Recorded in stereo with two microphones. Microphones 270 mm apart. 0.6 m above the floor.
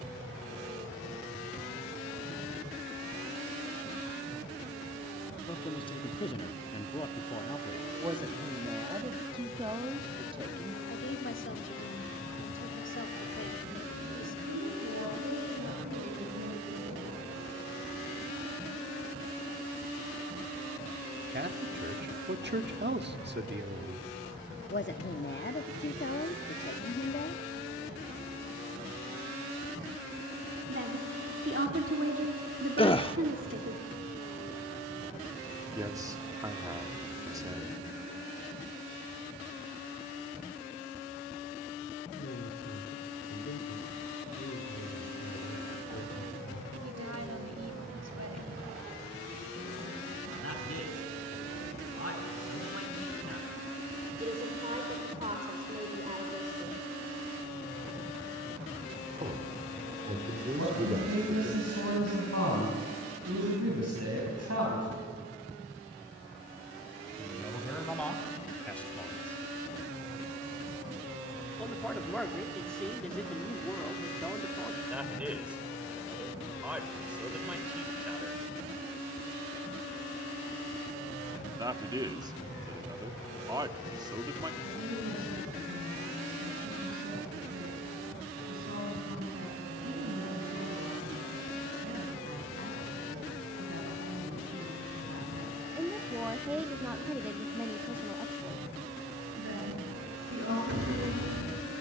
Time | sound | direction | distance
5.5 | a man speaking | 20° left (ahead or behind) | 0.7 m
8.0 | a woman speaking | 20° right (ahead or behind) | 0.9 m
10.9 | a woman speaking | 45° left (ahead or behind) | 1.4 m
14.4 | a woman speaking | 85° right | 9.5 m
21.3 | a man speaking | 40° right (ahead or behind) | 1.2 m
24.7 | a woman speaking | 40° left (ahead or behind) | 0.7 m
30.7 | a woman speaking | 50° right (ahead or behind) | 1.7 m
32.8 | a gasp | 20° left (ahead or behind) | 0.7 m
35.8 | a man speaking | 15° right (ahead or behind) | 1.3 m
42.2 | a man speaking | 55° left (ahead or behind) | 2 m
46.8 | a woman speaking | 65° right (ahead or behind) | 3 m
50.4 | a man speaking | 70° left (ahead or behind) | 4.5 m
54.2 | a woman speaking | 25° right (ahead or behind) | 2 m
59.1 | a man speaking | 25° right (ahead or behind) | 2 m
60.6 | a man speaking | 70° right (ahead or behind) | 5 m
67.2 | a man speaking | 5° left (ahead or behind) | 3.5 m
71.6 | a man speaking | 5° left (ahead or behind) | 1.3 m
74.9 | a man speaking | 5° right (ahead or behind) | 2.5 m
81.6 | a man speaking | 15° right (ahead or behind) | 1.0 m
84.6 | a woman speaking | 55° right (ahead or behind) | 5 m
89.8 | a woman speaking | 60° right (ahead or behind) | 3.5 m
95.8 | a woman speaking | 5° right (ahead or behind) | 0.6 m
99.4 | a woman speaking | 60° right (ahead or behind) | 8.5 m
100.7 | an explosion | 65° right (ahead or behind) | 2 m